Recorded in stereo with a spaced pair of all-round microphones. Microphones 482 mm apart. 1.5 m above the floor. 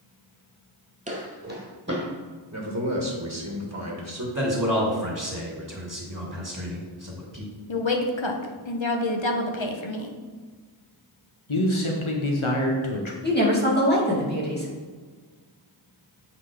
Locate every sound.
1.1 s footsteps: 15° right (ahead or behind), 1.5 m; by 2.1 s 25° right (ahead or behind), 2.5 m
2.5 s a man speaking: 35° right (ahead or behind), 1.5 m
4.3 s a man speaking: 40° right (ahead or behind), 2 m
7.7 s a woman speaking: 65° left (ahead or behind), 0.9 m
11.5 s a man speaking: 75° left (ahead or behind), 1.1 m
13.2 s a woman speaking: 20° left (ahead or behind), 2 m